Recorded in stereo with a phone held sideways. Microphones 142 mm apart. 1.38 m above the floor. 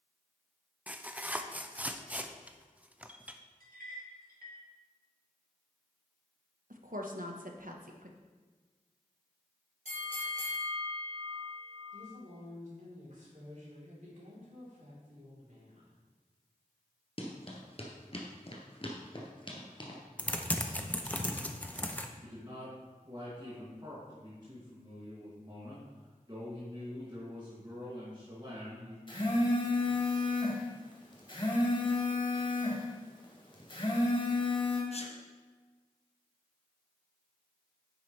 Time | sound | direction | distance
0.9 | tearing paper | 10° right (ahead or behind) | 0.6 m
3.6 | a clink | 85° right | 2 m
6.7 | a woman speaking | 75° right (ahead or behind) | 1.2 m
9.8 | a bell | 65° right (ahead or behind) | 2.5 m
11.9 | a woman speaking | 60° right (ahead or behind) | 3.5 m
17.2 | running footsteps | 40° left (ahead or behind) | 1.9 m
20.2 | typing on a keyboard | 10° left (ahead or behind) | 0.7 m
22.2 | a man speaking | 35° right (ahead or behind) | 2.5 m
29.1 | a phone buzzing | 35° left (ahead or behind) | 2.5 m
34.9 | a sneeze | 50° left (ahead or behind) | 1.4 m